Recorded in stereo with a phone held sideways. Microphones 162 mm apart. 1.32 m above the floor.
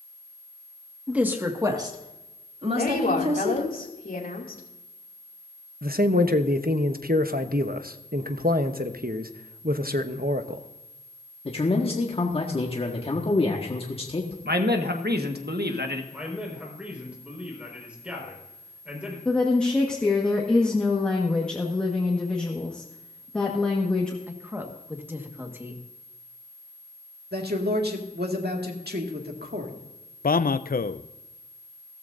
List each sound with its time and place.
1.1 s a woman speaking: 5° right (ahead or behind), 1.6 m; by 3.6 s 45° right (ahead or behind), 3.5 m
2.8 s a woman speaking: 60° left (ahead or behind), 2.5 m
5.8 s a man speaking: 65° right (ahead or behind), 0.8 m
11.4 s a man speaking: 35° left (ahead or behind), 1.5 m
14.4 s a man speaking: 80° right, 1.4 m
16.1 s a man speaking: 5° right (ahead or behind), 5 m
19.2 s a woman speaking: 5° left (ahead or behind), 1.5 m
24.3 s a woman speaking: 15° right (ahead or behind), 1.6 m
27.3 s a man speaking: 80° right, 1.9 m
30.2 s a man speaking: 65° left (ahead or behind), 0.5 m